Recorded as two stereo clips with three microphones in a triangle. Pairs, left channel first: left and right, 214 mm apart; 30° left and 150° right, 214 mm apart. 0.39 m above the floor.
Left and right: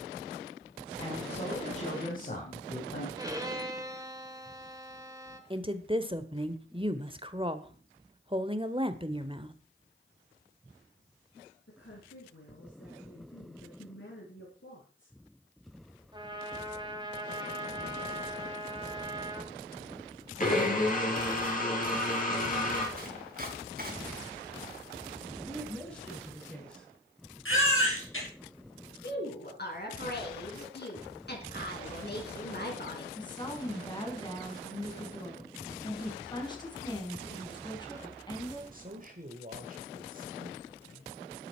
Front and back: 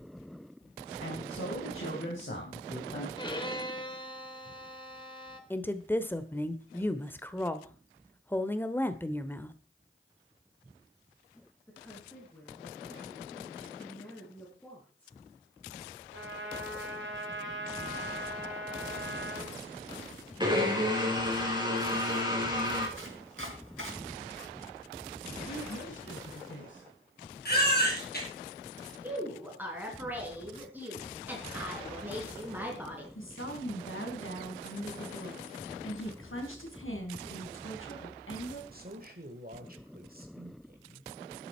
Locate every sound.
1.0 s a man speaking: 20° left, 4.5 m; by 3.1 s 65° left, 4 m
3.2 s a violin: 25° right, 1.7 m
5.5 s a woman speaking: 45° right, 1.1 m
11.7 s a woman speaking: 110° left, 4.5 m
16.1 s a trumpet: 155° right, 2.5 m
20.4 s a blender: 140° left, 5.5 m
23.0 s chopping: 135° right, 3.5 m
25.5 s a woman speaking: 5° left, 6 m
27.4 s a baby crying: 70° left, 4.5 m
29.0 s a woman speaking: 130° left, 4.5 m
33.1 s a woman speaking: 20° left, 3.5 m
38.7 s a man speaking: 125° right, 1.7 m